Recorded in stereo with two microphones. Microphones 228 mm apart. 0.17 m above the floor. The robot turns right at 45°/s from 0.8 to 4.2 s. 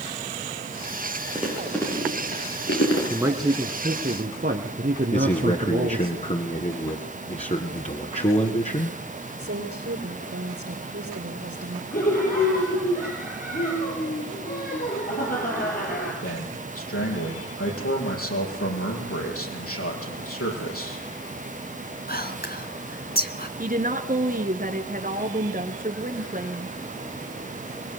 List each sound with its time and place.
1.4 s chewing: 10° right (ahead or behind), 9 m; by 3.0 s 65° left (ahead or behind), 9 m
3.1 s a man speaking: 175° right, 1.7 m; by 6.1 s 125° right, 1.7 m
5.1 s a man speaking: 30° left (ahead or behind), 1.9 m
9.4 s a woman speaking: 70° right (ahead or behind), 4.5 m
11.9 s laughter: 40° left (ahead or behind), 4 m
16.2 s a man speaking: 75° left (ahead or behind), 7 m
22.1 s whispering: 40° left (ahead or behind), 2.5 m
23.6 s a woman speaking: 40° right (ahead or behind), 2.5 m